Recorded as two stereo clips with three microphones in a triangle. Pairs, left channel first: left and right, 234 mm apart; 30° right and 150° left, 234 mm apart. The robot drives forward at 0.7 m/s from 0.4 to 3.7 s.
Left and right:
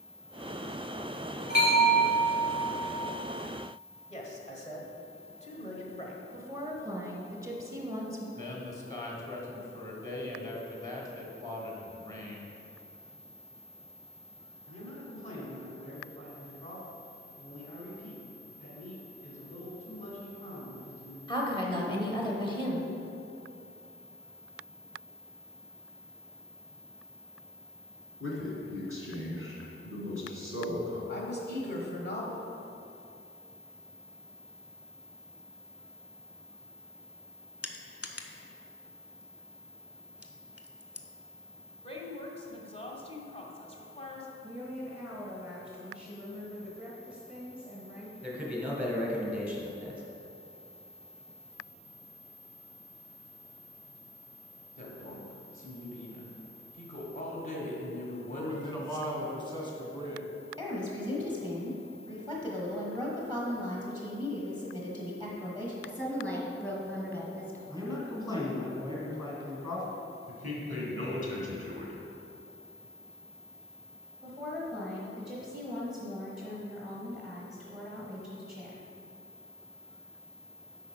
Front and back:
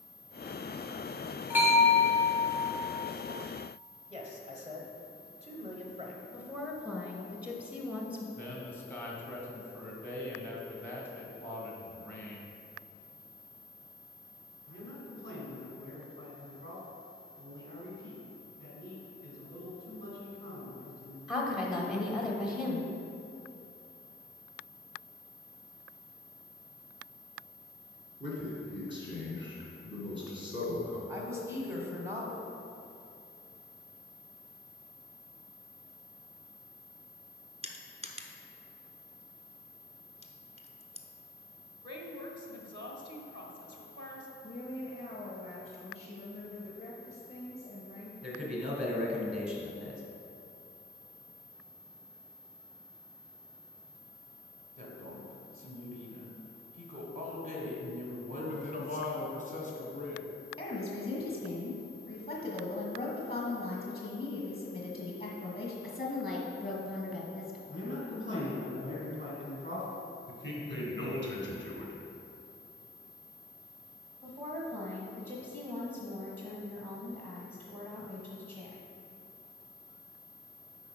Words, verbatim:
Yes, I said two million francs. Before replying, the gypsy once Then the sky threatened for a day, and after that it plotted in rain. I am not complaining of where to find the crop, only I repeat, that meat is a little too much economy. How could I love any other but him? With him he exchanged the most subtle. I was eager for knowledge. Great works and exhausting process requires nearly an hour elapsed when she remembered the breakfast things and ranked. There could be no better recommendation than this. That long, Señor even. He go all day and never one within a mile of success for bread. Aramis resumed his spinning, reflected a little, and wrote the following lines, which he immediately submitted to the approbation. A sudden light broke upon Rebecca this time. I'm not complaining of where to find the crop. The king paid no attention to it. Before replying, the gypsy once more turned her almond eyes toward Aunt Rachel's chair.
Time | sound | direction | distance
1.5 | a bell | 70° left | 2 m
4.1 | a man speaking | 120° left | 1.2 m
6.3 | a woman speaking | 140° right | 1.1 m
8.4 | a man speaking | 40° left | 1.5 m
14.7 | a man speaking | 140° left | 2.5 m
21.3 | a woman speaking | 70° left | 1.2 m
28.2 | a man speaking | 85° left | 2.5 m
31.1 | a woman speaking | 75° left | 1.2 m
37.6 | crushing | 90° left | 0.7 m
41.8 | a woman speaking | 145° left | 1.3 m
44.4 | a woman speaking | 10° right | 1.2 m
48.2 | a man speaking | 170° right | 1.8 m
54.8 | a woman speaking | 120° left | 1.6 m
58.3 | a man speaking | 20° left | 2 m
60.6 | a woman speaking | 25° left | 1.3 m
65.8 | a woman speaking | 10° left | 1.8 m
67.7 | a man speaking | 20° left | 2.5 m
70.3 | a man speaking | 135° left | 2 m
74.2 | a woman speaking | 175° right | 1.1 m